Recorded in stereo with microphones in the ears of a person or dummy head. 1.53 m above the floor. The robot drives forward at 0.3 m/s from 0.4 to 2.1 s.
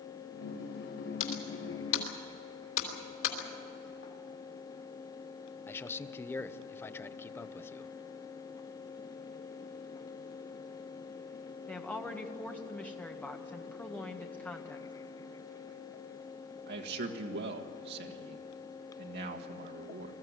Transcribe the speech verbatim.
I shall sink to the earth if I try to keep up with you. They have already forced the missionary box and purloined its contents. I have served you well, said he, and now for my reward.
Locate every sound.
1.2 s typing on a keyboard: 75° left (ahead or behind), 3 m; by 4.1 s 80° left, 3 m
5.7 s a man speaking: 15° left (ahead or behind), 0.9 m
11.7 s a woman speaking: 5° left (ahead or behind), 1.6 m
16.7 s a man speaking: 65° right (ahead or behind), 1.7 m